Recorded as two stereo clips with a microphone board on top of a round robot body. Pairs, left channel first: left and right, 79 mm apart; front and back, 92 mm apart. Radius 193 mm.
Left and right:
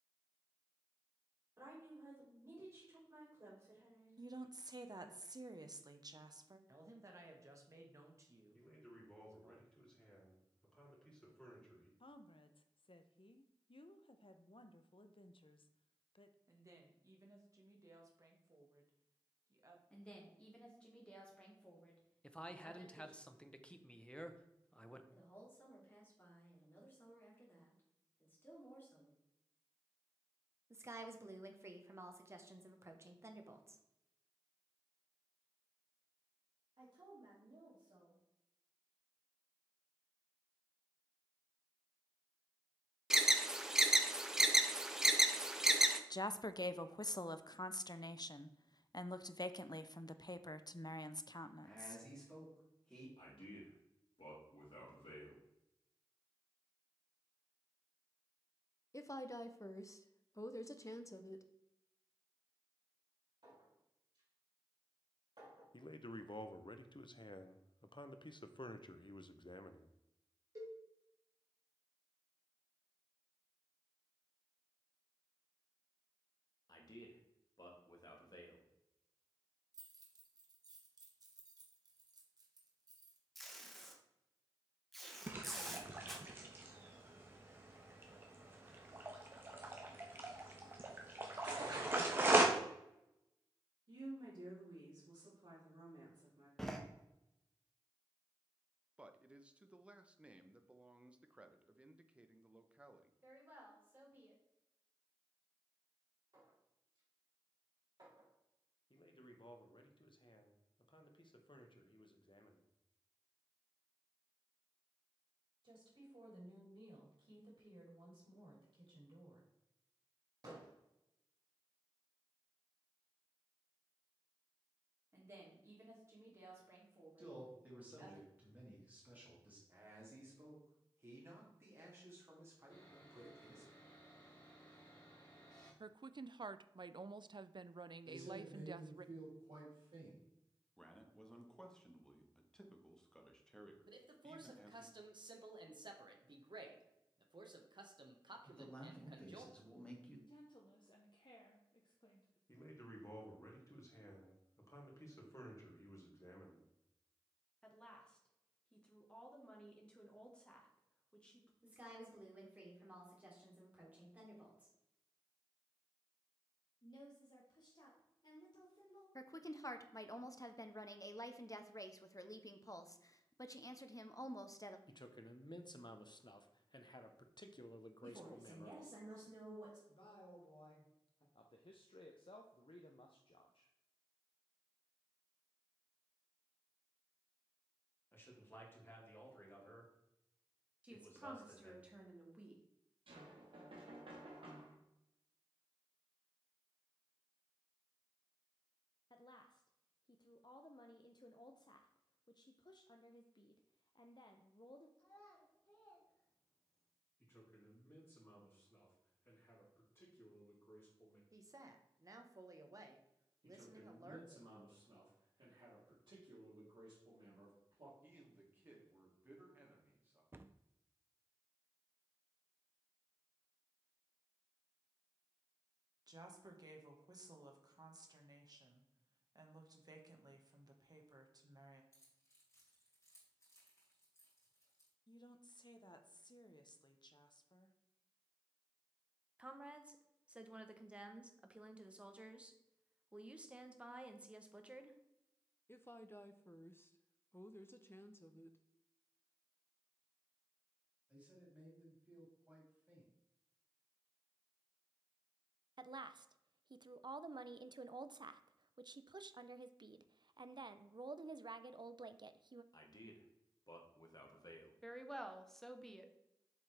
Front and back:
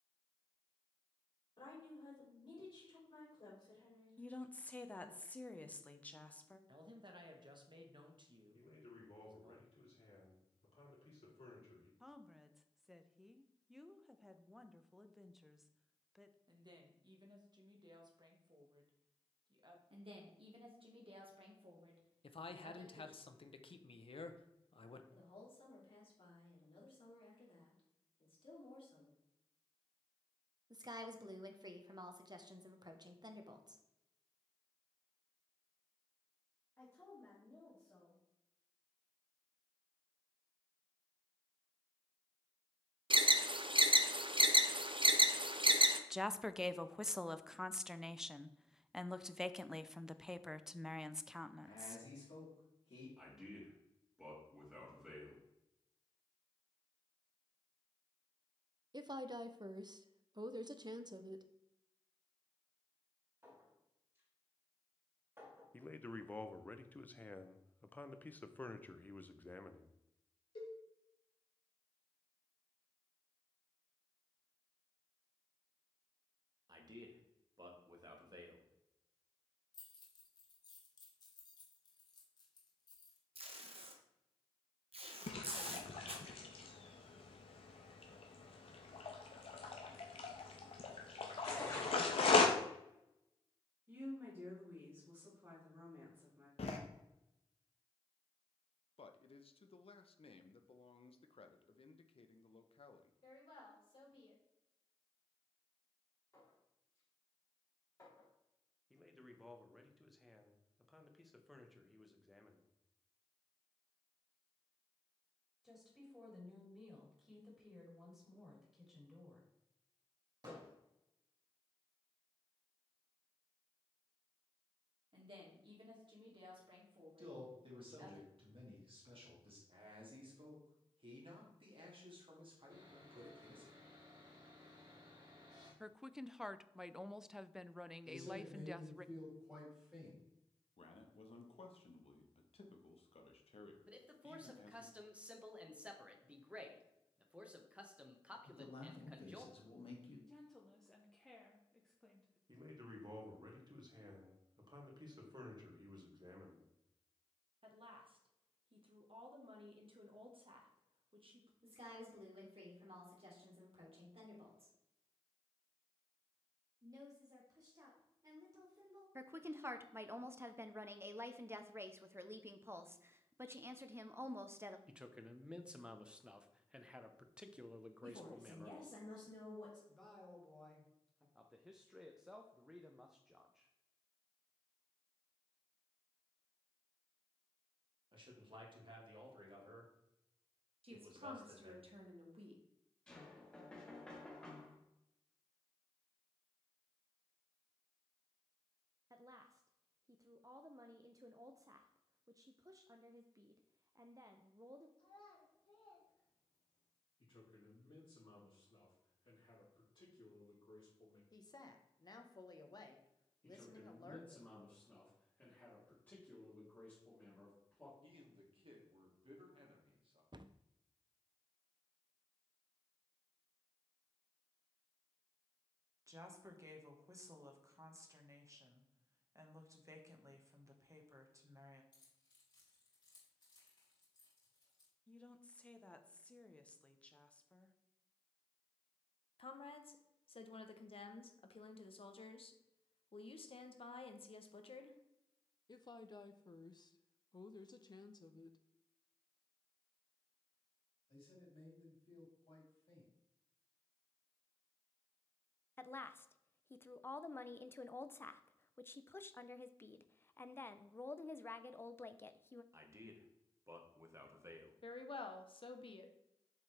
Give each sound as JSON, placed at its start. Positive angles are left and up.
{"t": 1.6, "sound": "a woman speaking", "azimuth_deg": -35, "distance_m": 4.5}
{"t": 4.2, "sound": "a woman speaking", "azimuth_deg": -75, "distance_m": 1.1}
{"t": 6.7, "sound": "a man speaking", "azimuth_deg": -145, "distance_m": 1.2}
{"t": 8.5, "sound": "a man speaking", "azimuth_deg": 10, "distance_m": 3.5}
{"t": 12.0, "sound": "a woman speaking", "azimuth_deg": 90, "distance_m": 0.6}
{"t": 16.5, "sound": "a woman speaking", "azimuth_deg": -140, "distance_m": 1.6}
{"t": 19.9, "sound": "a woman speaking", "azimuth_deg": 165, "distance_m": 1.7}
{"t": 22.2, "sound": "a man speaking", "azimuth_deg": 15, "distance_m": 0.9}
{"t": 25.1, "sound": "a woman speaking", "azimuth_deg": 25, "distance_m": 3.0}
{"t": 30.7, "sound": "a woman speaking", "azimuth_deg": -145, "distance_m": 1.2}
{"t": 36.8, "sound": "a woman speaking", "azimuth_deg": -65, "distance_m": 2.5}
{"t": 43.1, "sound": "an alarm", "azimuth_deg": -175, "distance_m": 0.8}
{"t": 46.1, "sound": "a woman speaking", "azimuth_deg": 95, "distance_m": 0.6}
{"t": 51.6, "sound": "a man speaking", "azimuth_deg": 10, "distance_m": 3.0}
{"t": 53.2, "sound": "a man speaking", "azimuth_deg": 95, "distance_m": 2.0}
{"t": 58.9, "sound": "a woman speaking", "azimuth_deg": 140, "distance_m": 0.7}
{"t": 63.4, "sound": "a clink", "azimuth_deg": -115, "distance_m": 4.5}
{"t": 65.7, "sound": "a man speaking", "azimuth_deg": 70, "distance_m": 0.8}
{"t": 70.5, "sound": "a cowbell", "azimuth_deg": -40, "distance_m": 2.0}
{"t": 76.7, "sound": "a man speaking", "azimuth_deg": 130, "distance_m": 1.5}
{"t": 79.7, "sound": "keys jangling", "azimuth_deg": -50, "distance_m": 1.3}
{"t": 83.3, "sound": "tape being pulled", "azimuth_deg": 175, "distance_m": 1.3}
{"t": 85.3, "sound": "a splash", "azimuth_deg": -25, "distance_m": 0.5}
{"t": 91.4, "sound": "tearing paper", "azimuth_deg": -55, "distance_m": 2.5}
{"t": 93.9, "sound": "a woman speaking", "azimuth_deg": -120, "distance_m": 4.5}
{"t": 96.6, "sound": "a door slam", "azimuth_deg": 5, "distance_m": 0.9}
{"t": 99.0, "sound": "a man speaking", "azimuth_deg": -15, "distance_m": 0.9}
{"t": 103.2, "sound": "a woman speaking", "azimuth_deg": -25, "distance_m": 4.5}
{"t": 106.3, "sound": "a clink", "azimuth_deg": -55, "distance_m": 4.5}
{"t": 108.9, "sound": "a man speaking", "azimuth_deg": 90, "distance_m": 1.3}
{"t": 115.6, "sound": "a woman speaking", "azimuth_deg": -95, "distance_m": 4.0}
{"t": 120.4, "sound": "hammering", "azimuth_deg": -135, "distance_m": 4.0}
{"t": 125.1, "sound": "a woman speaking", "azimuth_deg": -150, "distance_m": 3.0}
{"t": 127.2, "sound": "a man speaking", "azimuth_deg": -160, "distance_m": 2.5}
{"t": 129.7, "sound": "a man speaking", "azimuth_deg": -150, "distance_m": 2.5}
{"t": 132.7, "sound": "sawing", "azimuth_deg": 135, "distance_m": 2.5}
{"t": 135.8, "sound": "a woman speaking", "azimuth_deg": -95, "distance_m": 0.5}
{"t": 138.1, "sound": "a man speaking", "azimuth_deg": -100, "distance_m": 4.0}
{"t": 140.8, "sound": "a man speaking", "azimuth_deg": 5, "distance_m": 1.3}
{"t": 143.9, "sound": "a man speaking", "azimuth_deg": -105, "distance_m": 1.5}
{"t": 148.4, "sound": "a man speaking", "azimuth_deg": 15, "distance_m": 2.0}
{"t": 150.3, "sound": "a woman speaking", "azimuth_deg": 85, "distance_m": 1.2}
{"t": 152.5, "sound": "a man speaking", "azimuth_deg": 140, "distance_m": 2.0}
{"t": 157.6, "sound": "a woman speaking", "azimuth_deg": 165, "distance_m": 1.5}
{"t": 161.6, "sound": "a woman speaking", "azimuth_deg": -165, "distance_m": 3.0}
{"t": 166.8, "sound": "a woman speaking", "azimuth_deg": 125, "distance_m": 1.5}
{"t": 169.2, "sound": "a woman speaking", "azimuth_deg": 120, "distance_m": 0.9}
{"t": 174.9, "sound": "a man speaking", "azimuth_deg": 100, "distance_m": 1.0}
{"t": 178.0, "sound": "a woman speaking", "azimuth_deg": -45, "distance_m": 2.5}
{"t": 179.9, "sound": "a man speaking", "azimuth_deg": 85, "distance_m": 1.7}
{"t": 181.3, "sound": "a man speaking", "azimuth_deg": 95, "distance_m": 0.7}
{"t": 188.1, "sound": "a man speaking", "azimuth_deg": 150, "distance_m": 2.5}
{"t": 190.8, "sound": "a woman speaking", "azimuth_deg": -165, "distance_m": 1.8}
{"t": 193.1, "sound": "knocking", "azimuth_deg": -80, "distance_m": 1.6}
{"t": 199.1, "sound": "a woman speaking", "azimuth_deg": 125, "distance_m": 0.5}
{"t": 205.0, "sound": "a child speaking", "azimuth_deg": 35, "distance_m": 1.4}
{"t": 207.2, "sound": "a man speaking", "azimuth_deg": 30, "distance_m": 3.5}
{"t": 211.3, "sound": "a woman speaking", "azimuth_deg": -45, "distance_m": 1.3}
{"t": 213.4, "sound": "a man speaking", "azimuth_deg": -70, "distance_m": 3.5}
{"t": 218.0, "sound": "a man speaking", "azimuth_deg": -155, "distance_m": 2.5}
{"t": 220.3, "sound": "a cupboard door", "azimuth_deg": -150, "distance_m": 0.5}
{"t": 226.1, "sound": "a woman speaking", "azimuth_deg": -125, "distance_m": 1.6}
{"t": 231.9, "sound": "keys jangling", "azimuth_deg": 40, "distance_m": 4.5}
{"t": 235.1, "sound": "a woman speaking", "azimuth_deg": 75, "distance_m": 1.0}
{"t": 239.4, "sound": "a woman speaking", "azimuth_deg": -15, "distance_m": 1.1}
{"t": 245.7, "sound": "a woman speaking", "azimuth_deg": 30, "distance_m": 0.8}
{"t": 251.1, "sound": "a man speaking", "azimuth_deg": -20, "distance_m": 4.5}
{"t": 255.8, "sound": "a woman speaking", "azimuth_deg": -65, "distance_m": 0.6}
{"t": 262.7, "sound": "a man speaking", "azimuth_deg": 120, "distance_m": 1.5}
{"t": 264.8, "sound": "a woman speaking", "azimuth_deg": 5, "distance_m": 1.1}